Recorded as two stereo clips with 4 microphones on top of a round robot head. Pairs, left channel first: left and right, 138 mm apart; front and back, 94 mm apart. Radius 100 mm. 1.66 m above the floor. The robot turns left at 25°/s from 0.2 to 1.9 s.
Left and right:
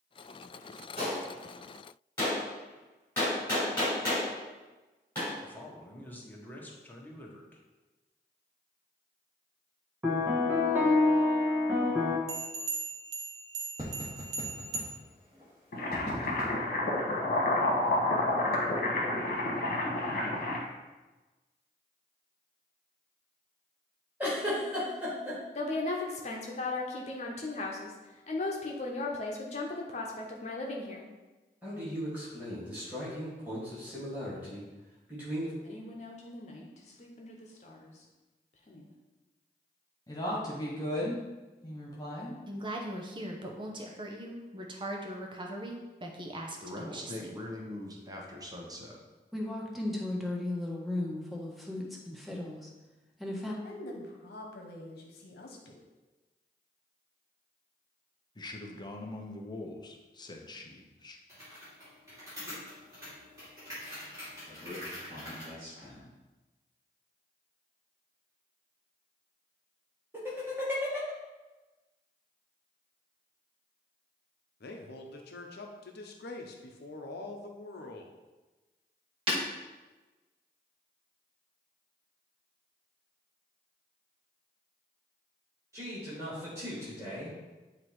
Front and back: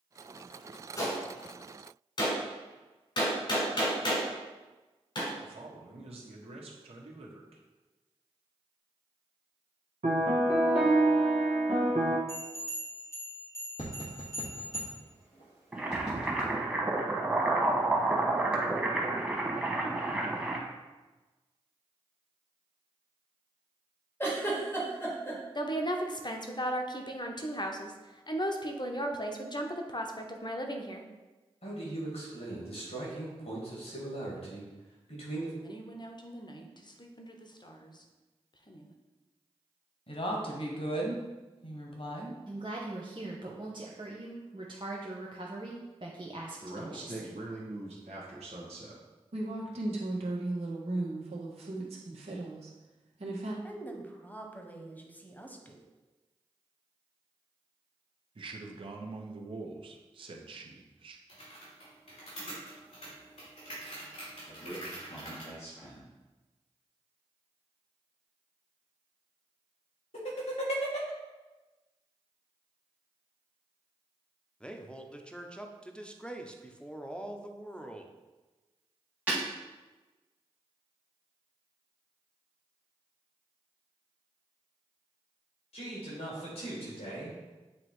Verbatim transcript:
The following is the address which I delivered. There'll be enough expense without our keeping on two houses, and most people in your place would jump at the prospect of my living here. How do you explain the striking points of similarity between the... And he went out in the night to sleep under the stars, penning. It ought to be good, he replied. I'm glad you were here, but won't it hurt you? Retard your recovery? Becky asked anxiously. The rattlesnake rarely moves after sunset. We walked into a dirty little room full of flutes and fiddles, and it found... Bend them properly as you see us do. You should have gone among the wolves, said she. A good common best friend. They hold the church up to disgrace before all the world. She eat enough for two today.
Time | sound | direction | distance
1.0 | a gunshot | 35° left | 2 m
5.4 | a man speaking | 165° left | 1.3 m
10.0 | a piano | 165° right | 1.1 m
12.3 | a bell | 75° right | 0.7 m
13.8 | tapping | 25° right | 1.3 m
15.7 | boiling | 100° left | 1.3 m
24.2 | a giggle | 25° right | 1.4 m
25.6 | a woman speaking | 40° left | 0.8 m
31.6 | a man speaking | 10° right | 2.5 m
35.6 | a woman speaking | 40° left | 0.9 m
40.1 | a woman speaking | 20° left | 1.3 m
42.5 | a woman speaking | 135° right | 0.7 m
46.6 | a man speaking | 150° right | 1.0 m
49.3 | a woman speaking | straight behind | 1.3 m
53.6 | a woman speaking | 70° left | 1.0 m
58.4 | a man speaking | 150° left | 0.9 m
61.3 | typing on a keyboard | 15° right | 2 m
64.5 | a man speaking | 15° right | 1.3 m
70.1 | laughter | 10° right | 1.3 m
74.6 | a man speaking | 75° left | 0.7 m
79.3 | breaking glass | 110° right | 1.0 m
85.7 | a man speaking | 15° right | 3 m